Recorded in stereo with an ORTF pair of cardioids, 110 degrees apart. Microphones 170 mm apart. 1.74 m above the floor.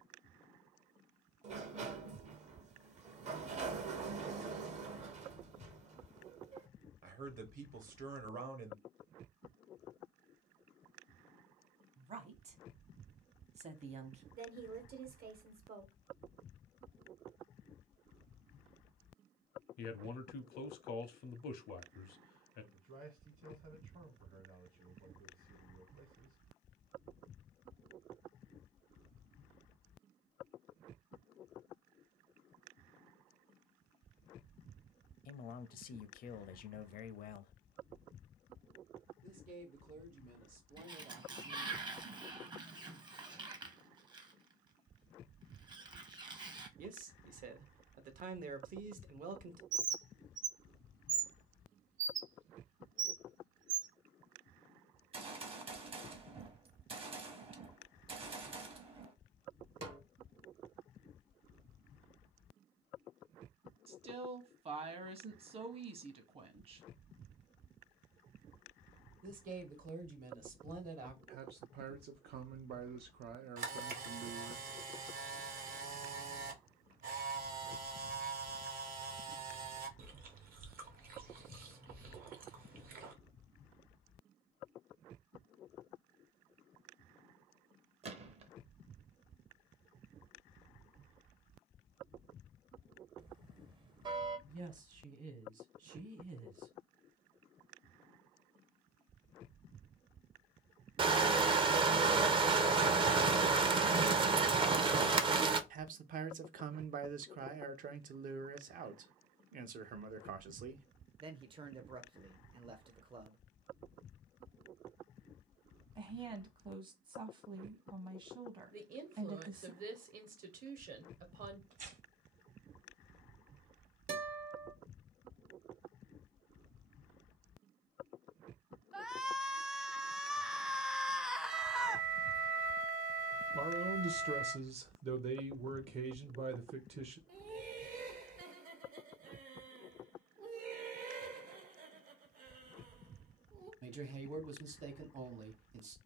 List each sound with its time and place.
1.4 s a sliding door: 45° right, 0.7 m
7.0 s a man speaking: 55° right, 1.2 m
12.0 s a woman speaking: 40° right, 1.0 m
14.3 s a woman speaking: 65° right, 1.2 m
19.8 s a man speaking: 70° left, 0.7 m
22.7 s a man speaking: 50° right, 1.2 m
35.2 s a man speaking: 60° left, 0.5 m
39.2 s a woman speaking: 55° right, 0.9 m
40.8 s a sliding door: 25° right, 0.8 m
46.8 s a man speaking: 55° right, 0.8 m
49.7 s a bird: 50° right, 0.7 m
54.9 s a gunshot: 35° right, 0.9 m
59.8 s a snare drum: 35° right, 1.0 m
63.9 s a woman speaking: 35° right, 0.9 m
69.2 s a woman speaking: 55° right, 1.2 m
71.3 s a man speaking: 70° right, 0.6 m
73.6 s a camera shutter: 55° right, 1.2 m
80.0 s chewing: 60° right, 1.0 m
88.0 s a gunshot: 40° right, 0.7 m
93.2 s a bell: 30° right, 0.7 m
94.5 s a woman speaking: 50° right, 1.3 m
101.0 s crushing: 30° right, 0.5 m
105.7 s a man speaking: 55° right, 0.6 m
111.2 s a man speaking: 30° right, 0.6 m
116.0 s a woman speaking: 30° right, 0.8 m
118.7 s a woman speaking: 55° right, 1.2 m
121.7 s tearing paper: 50° right, 1.1 m
124.1 s a guitar: 70° right, 1.2 m
128.9 s a shout: 5° right, 0.6 m
131.5 s a flute: 50° right, 1.1 m
133.5 s a man speaking: 40° right, 0.6 m
137.3 s laughter: 55° right, 1.0 m
143.8 s a man speaking: 45° right, 1.1 m